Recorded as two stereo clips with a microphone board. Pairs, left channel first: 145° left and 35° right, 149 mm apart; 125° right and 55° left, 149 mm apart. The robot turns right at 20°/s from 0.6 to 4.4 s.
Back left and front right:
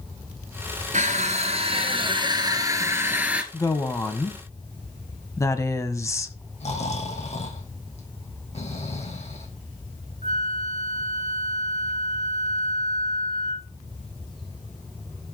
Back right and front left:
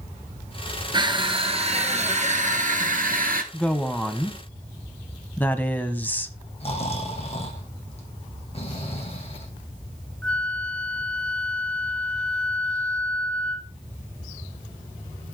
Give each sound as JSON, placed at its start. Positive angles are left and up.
{"t": 0.9, "sound": "crushing", "azimuth_deg": 0, "distance_m": 1.3}
{"t": 3.5, "sound": "a woman speaking", "azimuth_deg": 160, "distance_m": 1.0}
{"t": 6.6, "sound": "snoring", "azimuth_deg": -170, "distance_m": 2.5}
{"t": 10.2, "sound": "a flute", "azimuth_deg": 160, "distance_m": 0.7}